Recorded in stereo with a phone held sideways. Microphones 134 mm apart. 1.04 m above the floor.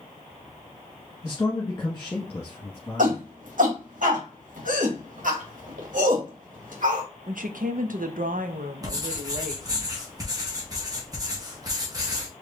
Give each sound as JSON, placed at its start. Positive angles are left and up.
{"t": 1.2, "sound": "a man speaking", "side_deg": 20, "distance_m": 1.6}
{"t": 3.0, "sound": "a shout", "side_deg": -70, "distance_m": 2.0}
{"t": 7.3, "sound": "a woman speaking", "side_deg": -75, "distance_m": 0.7}
{"t": 8.8, "sound": "writing", "side_deg": -25, "distance_m": 1.5}